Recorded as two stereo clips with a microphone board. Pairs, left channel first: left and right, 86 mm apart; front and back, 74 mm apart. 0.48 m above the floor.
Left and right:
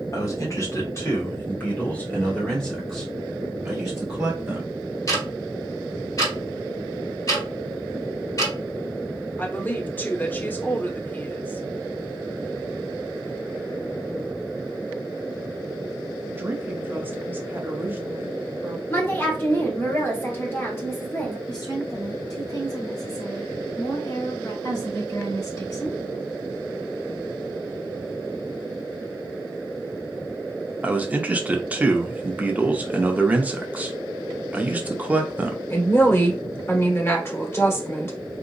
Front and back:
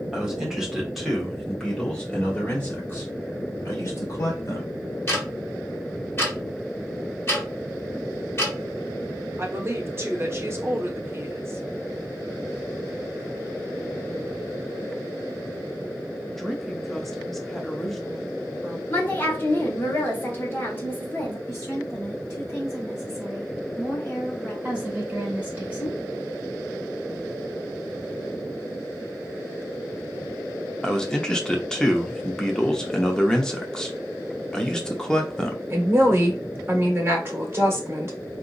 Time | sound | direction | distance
0.1 | a man speaking | 110° left | 1.7 m
5.1 | ticking | 50° left | 1.5 m
9.4 | a woman speaking | 145° left | 0.9 m
16.3 | a woman speaking | 80° right | 0.8 m
18.9 | a woman speaking | 40° left | 1.4 m
21.5 | a woman speaking | 75° left | 2.0 m
24.6 | a woman speaking | 115° left | 2 m
30.8 | a man speaking | 60° right | 0.7 m
35.7 | a woman speaking | 140° left | 1.2 m